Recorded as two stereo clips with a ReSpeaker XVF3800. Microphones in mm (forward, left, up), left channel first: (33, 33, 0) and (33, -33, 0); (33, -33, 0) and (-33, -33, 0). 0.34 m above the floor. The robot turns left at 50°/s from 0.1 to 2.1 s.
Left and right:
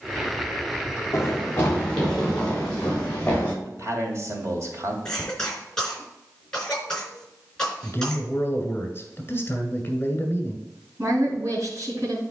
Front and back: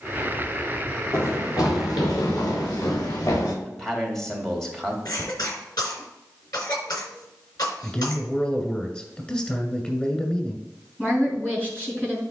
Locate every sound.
1.1 s running footsteps: 50° left, 3.5 m; by 3.5 s 20° left, 4 m
3.6 s a man speaking: 85° right, 2 m
5.0 s a cough: 10° left, 4 m
7.8 s a man speaking: 55° left, 1.7 m
11.0 s a woman speaking: 65° right, 3 m